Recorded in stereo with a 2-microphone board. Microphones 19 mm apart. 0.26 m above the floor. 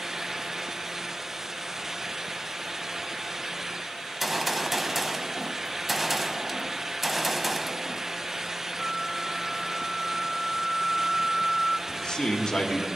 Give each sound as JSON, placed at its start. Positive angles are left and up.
{"t": 4.2, "sound": "a gunshot", "side_deg": -10, "distance_m": 1.3}
{"t": 8.8, "sound": "a flute", "side_deg": -30, "distance_m": 1.7}
{"t": 11.9, "sound": "a man speaking", "side_deg": 40, "distance_m": 2.5}